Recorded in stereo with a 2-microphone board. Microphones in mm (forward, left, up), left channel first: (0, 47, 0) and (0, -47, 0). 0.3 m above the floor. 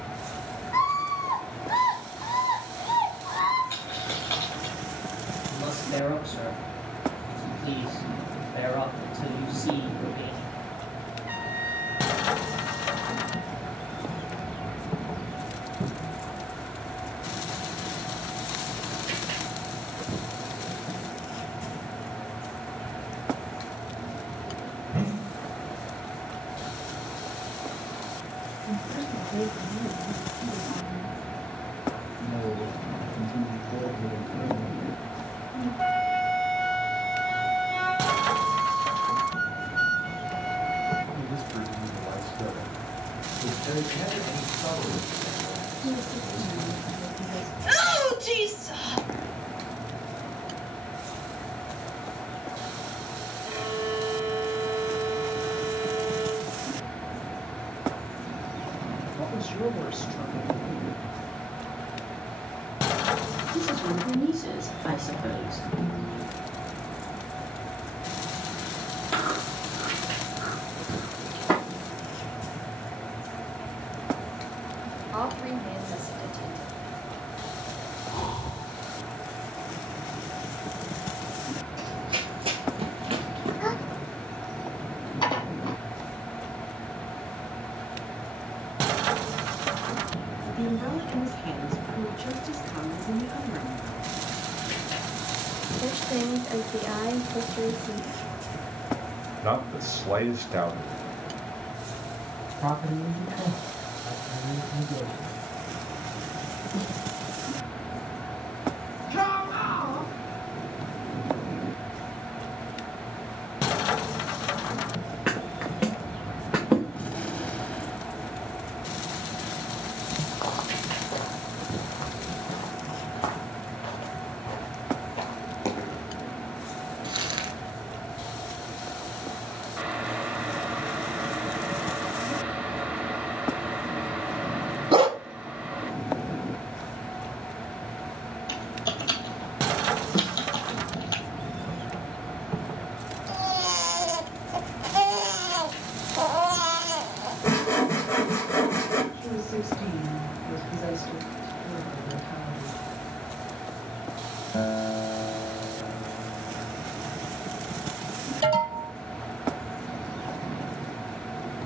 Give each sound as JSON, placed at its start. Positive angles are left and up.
{"t": 0.7, "sound": "a scream", "side_deg": 30, "distance_m": 1.2}
{"t": 3.7, "sound": "a dropped coin", "side_deg": 30, "distance_m": 1.8}
{"t": 5.5, "sound": "a man speaking", "side_deg": 40, "distance_m": 4.0}
{"t": 11.3, "sound": "a trumpet", "side_deg": -20, "distance_m": 0.9}
{"t": 15.8, "sound": "a cupboard door", "side_deg": -75, "distance_m": 1.3}
{"t": 24.9, "sound": "a whoosh", "side_deg": -25, "distance_m": 0.5}
{"t": 28.6, "sound": "a woman speaking", "side_deg": 55, "distance_m": 3.0}
{"t": 32.2, "sound": "a man speaking", "side_deg": 45, "distance_m": 1.8}
{"t": 35.8, "sound": "a flute", "side_deg": 5, "distance_m": 0.5}
{"t": 41.1, "sound": "a man speaking", "side_deg": -50, "distance_m": 1.4}
{"t": 43.6, "sound": "a man speaking", "side_deg": 40, "distance_m": 2.5}
{"t": 45.8, "sound": "a woman speaking", "side_deg": 0, "distance_m": 3.5}
{"t": 47.6, "sound": "a shout", "side_deg": -5, "distance_m": 1.8}
{"t": 49.0, "sound": "a dropped coin", "side_deg": 25, "distance_m": 0.8}
{"t": 53.5, "sound": "a violin", "side_deg": -30, "distance_m": 1.5}
{"t": 59.2, "sound": "a woman speaking", "side_deg": 10, "distance_m": 1.0}
{"t": 63.5, "sound": "a woman speaking", "side_deg": -5, "distance_m": 3.5}
{"t": 65.8, "sound": "a snare drum", "side_deg": 5, "distance_m": 1.6}
{"t": 69.1, "sound": "chewing", "side_deg": 10, "distance_m": 3.0}
{"t": 75.1, "sound": "a woman speaking", "side_deg": -10, "distance_m": 1.1}
{"t": 78.1, "sound": "breathing", "side_deg": 55, "distance_m": 1.8}
{"t": 81.8, "sound": "running footsteps", "side_deg": -40, "distance_m": 1.0}
{"t": 83.6, "sound": "a gasp", "side_deg": 10, "distance_m": 0.5}
{"t": 85.2, "sound": "dishes clattering", "side_deg": 55, "distance_m": 1.8}
{"t": 90.5, "sound": "a woman speaking", "side_deg": 0, "distance_m": 2.0}
{"t": 95.8, "sound": "a woman speaking", "side_deg": -15, "distance_m": 1.0}
{"t": 99.4, "sound": "a man speaking", "side_deg": -30, "distance_m": 1.0}
{"t": 102.6, "sound": "a man speaking", "side_deg": -15, "distance_m": 1.7}
{"t": 106.7, "sound": "a snare drum", "side_deg": 40, "distance_m": 4.0}
{"t": 109.1, "sound": "a shout", "side_deg": 50, "distance_m": 4.0}
{"t": 115.3, "sound": "a thud", "side_deg": -10, "distance_m": 3.0}
{"t": 116.9, "sound": "a gunshot", "side_deg": 15, "distance_m": 0.6}
{"t": 120.1, "sound": "footsteps", "side_deg": 30, "distance_m": 0.6}
{"t": 125.7, "sound": "a dropped coin", "side_deg": 30, "distance_m": 2.0}
{"t": 127.0, "sound": "crumpling", "side_deg": -50, "distance_m": 1.2}
{"t": 129.8, "sound": "boiling", "side_deg": -15, "distance_m": 1.0}
{"t": 134.9, "sound": "a dog barking", "side_deg": -65, "distance_m": 1.0}
{"t": 138.5, "sound": "typing on a keyboard", "side_deg": 45, "distance_m": 1.3}
{"t": 140.2, "sound": "a snare drum", "side_deg": 45, "distance_m": 0.9}
{"t": 143.3, "sound": "a baby crying", "side_deg": -25, "distance_m": 0.6}
{"t": 147.4, "sound": "sawing", "side_deg": 30, "distance_m": 1.2}
{"t": 149.1, "sound": "a woman speaking", "side_deg": 30, "distance_m": 2.0}
{"t": 154.5, "sound": "a guitar", "side_deg": 40, "distance_m": 0.9}
{"t": 158.4, "sound": "an alarm", "side_deg": -65, "distance_m": 1.4}